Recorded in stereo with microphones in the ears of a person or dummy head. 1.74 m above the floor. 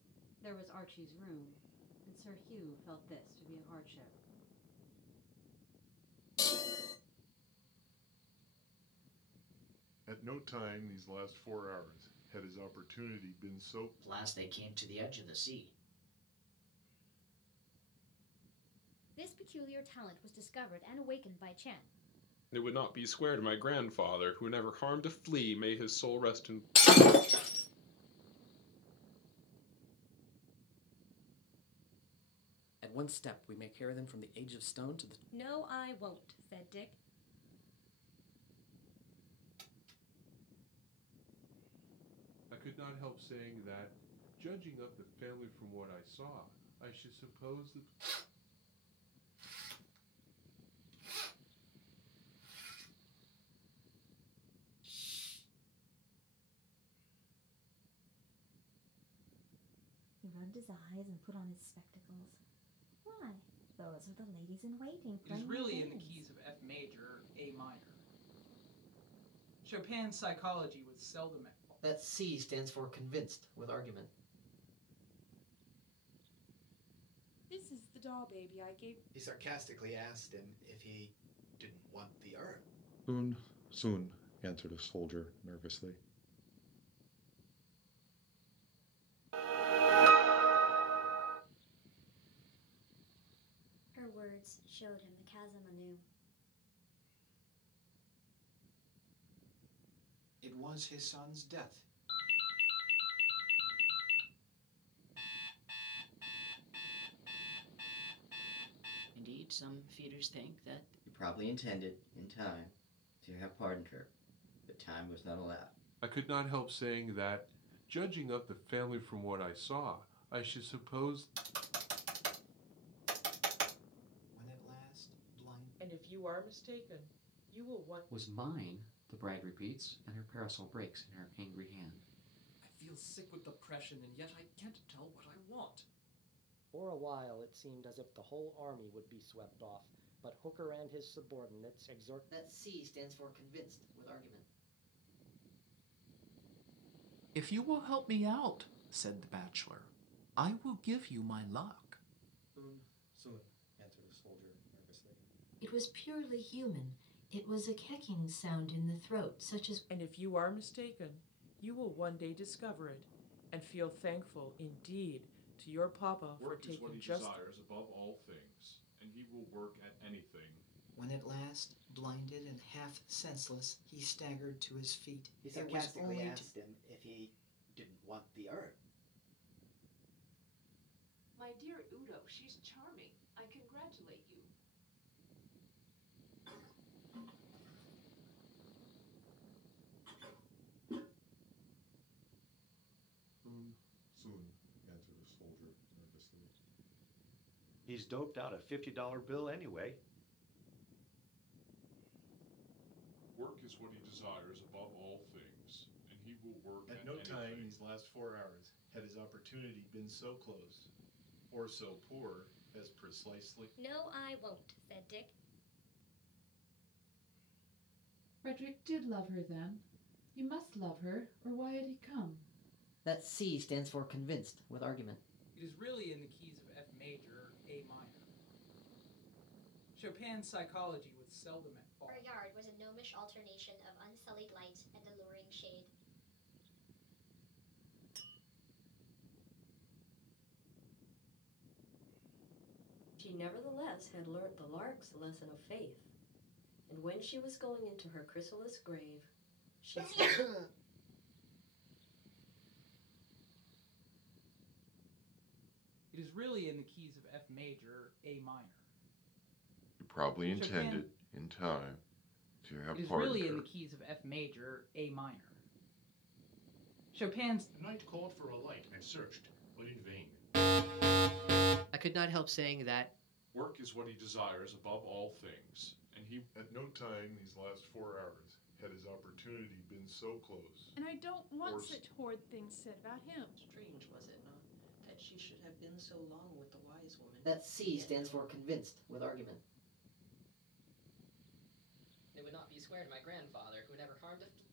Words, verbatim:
There was Archie's room, and Sir Hugh felt this to be a hardship. At no time these last four hours had his opportunity been so... At last they came to the edge of the sea. This peculiar talent was discovered and awakened by Chen. It would not be square to my grandfather, who never harmed a flea, may his soul rest in... At one step, we may carry them from the age of stone to the... No, I won't, said Dick. I could not help saying that, judging of the family from what I saw, I should suppose that... He rubbed his eyes and put on his spectacles. Why? Those are the ladies in waiting. It is really in the keys of F major, A minor. Chopin's psychology was seldom at fault. That C stands for convinced, with argument. This is the doll baby I gave... He sarcastically asked him if he didn't want the urn. Soon, soon, answered a soldier nervously. Her words showed him the chasm anew. It was his son's death. Indeed, some feeders think that... He probably intended, in time, to have pardoned her, but time was not allowed. I could not help saying that, judging of the family from what I saw, I should suppose... When at last, blind... And if you are mistaken, you will want... Was mine, the bride repeats, and her parasol breaks in her angry hand. I feel sick with depression, and yet I can't tell what I want. For a while, it seemed as if the whole army would be swept off, but Hooker and his subordinates exhort... That C stands for convinced, with argument. If you will help me out, said the bachelor, I will give you my luck. Soon, soon, answered the soldier nervously. It was purely human. It was a kecking sound in the throat, such as... And if you are mistaken, you will one day discover it, and feel thankful indeed to your papa for taking just... Work is what he just... desires above all things, and he will work at anything. When at last, blinded and half senseless, he staggered to his feet. He sarcastically asked him if he didn't want the urn. My dear Udo, she's charming. I congratulate you. Soon, soon, answered the soldier nervously. He's doped out a fifty dollar bill anyway. Work is what he desires above all things, and he will work at, at no anything. Time these last four hours had his opportunity been so close, or so poor, as precisely... No, I won't, said Dick. Frederick did love her then. He must love her, or why had he come? That C stands for convinced, with argument. It is really in the keys of F major, A minor. Chopin's psychology was seldom at fault. Our yard was a gnomish alternation of unsullied light and alluring shade. She nevertheless had learnt the lark's lesson of faith, and when she was going into her chrysalis grave, she said... It is really in the keys of F major, A minor. You probably intended, in time, to have pardoned her. It is really in the keys of F major, A minor. Chopin's... The knight called for a light and searched, but in vain. I could not help saying that... Work is what he desires above all things, and he... At no time these last four hours had his opportunity been so close. And I don't want or... such horrid things said about him. Strange, was it not? That she should have been so long with the wise woman. That C stands for convinced, with argument. It would not be square to my grandfather, who never harmed a...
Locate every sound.
0.4 s a woman speaking: 10° left (ahead or behind), 0.9 m
6.4 s a chime: 20° left (ahead or behind), 0.6 m
10.1 s a man speaking: 10° right (ahead or behind), 0.6 m
14.0 s a man speaking: 65° right (ahead or behind), 2 m
19.2 s a woman speaking: 35° left (ahead or behind), 0.6 m
22.5 s a man speaking: 55° left (ahead or behind), 0.5 m
26.8 s breaking glass: 20° left (ahead or behind), 1.8 m
32.8 s a man speaking: 60° left (ahead or behind), 0.7 m
35.3 s a woman speaking: 55° left (ahead or behind), 0.6 m
39.6 s crumpling: 45° right (ahead or behind), 2.5 m
42.5 s a man speaking: 45° right (ahead or behind), 0.6 m
48.0 s keys jangling: 55° right (ahead or behind), 1.5 m
54.8 s a hiss: centre (ahead or behind), 0.7 m
60.2 s a woman speaking: 20° right (ahead or behind), 0.5 m
65.2 s a woman speaking: 85° right, 3 m
71.8 s a man speaking: 75° right (ahead or behind), 2.0 m
77.5 s a woman speaking: 40° left (ahead or behind), 0.8 m
79.1 s a man speaking: 55° right (ahead or behind), 2.0 m
83.1 s a man speaking: 5° left (ahead or behind), 0.5 m
89.3 s a whoosh: 75° right (ahead or behind), 0.6 m
93.9 s a woman speaking: 70° left (ahead or behind), 1.4 m
100.4 s a man speaking: 75° right (ahead or behind), 1.8 m
102.1 s a ringtone: 35° left (ahead or behind), 1.1 m
105.2 s an alarm clock: 5° right (ahead or behind), 1.3 m
109.2 s a man speaking: 70° right (ahead or behind), 0.8 m
111.1 s a man speaking: 65° left (ahead or behind), 1.3 m
116.0 s a man speaking: 20° right (ahead or behind), 0.5 m
121.4 s typing on a keyboard: 65° right (ahead or behind), 2.0 m
124.3 s a man speaking: 75° left (ahead or behind), 1.5 m
125.8 s a woman speaking: 25° right (ahead or behind), 1.1 m
128.1 s a man speaking: 10° right (ahead or behind), 0.8 m
132.6 s a man speaking: 50° left (ahead or behind), 1.1 m
136.7 s a man speaking: 25° right (ahead or behind), 0.5 m
142.3 s a man speaking: 65° right (ahead or behind), 2.5 m
147.3 s a woman speaking: 50° right (ahead or behind), 0.5 m
152.6 s a man speaking: 75° right (ahead or behind), 1.8 m
155.6 s a woman speaking: 75° left (ahead or behind), 1.6 m
159.9 s a woman speaking: 50° left (ahead or behind), 0.5 m
166.4 s a man speaking: 65° right (ahead or behind), 1.1 m
171.0 s a man speaking: 75° left (ahead or behind), 1.2 m
175.4 s a man speaking: 35° right (ahead or behind), 1.1 m
181.3 s a woman speaking: 70° right (ahead or behind), 3 m
186.5 s a toilet flushing: 5° right (ahead or behind), 1.0 m
193.4 s a man speaking: 70° right (ahead or behind), 1.3 m
197.9 s a man speaking: 5° left (ahead or behind), 0.7 m
203.4 s a man speaking: 55° right (ahead or behind), 3 m
206.9 s a man speaking: 80° right, 2 m
213.8 s a woman speaking: 50° left (ahead or behind), 1.0 m
218.4 s a woman speaking: 45° right (ahead or behind), 2 m
223.1 s a man speaking: 25° left (ahead or behind), 0.6 m
225.6 s a woman speaking: 60° left (ahead or behind), 1.4 m
232.1 s a woman speaking: 60° right (ahead or behind), 2.5 m
238.2 s tapping: 50° right (ahead or behind), 2.5 m
243.2 s a woman speaking: 45° left (ahead or behind), 1.5 m
250.0 s a sneeze: 45° right (ahead or behind), 1.2 m
256.1 s a woman speaking: 55° right (ahead or behind), 0.6 m
260.0 s a man speaking: 5° left (ahead or behind), 0.6 m
262.9 s a woman speaking: centre (ahead or behind), 0.7 m
267.7 s a man speaking: 85° right, 3 m
270.5 s an alarm: 45° right (ahead or behind), 1.2 m
271.9 s a man speaking: 70° right (ahead or behind), 0.5 m
273.5 s a man speaking: 80° right, 1.9 m
276.6 s a man speaking: 25° left (ahead or behind), 1.2 m
281.0 s a woman speaking: 50° left (ahead or behind), 0.7 m
283.6 s a woman speaking: 75° right (ahead or behind), 2.5 m
287.4 s a man speaking: 65° right (ahead or behind), 2.5 m
292.3 s a man speaking: 50° right (ahead or behind), 3 m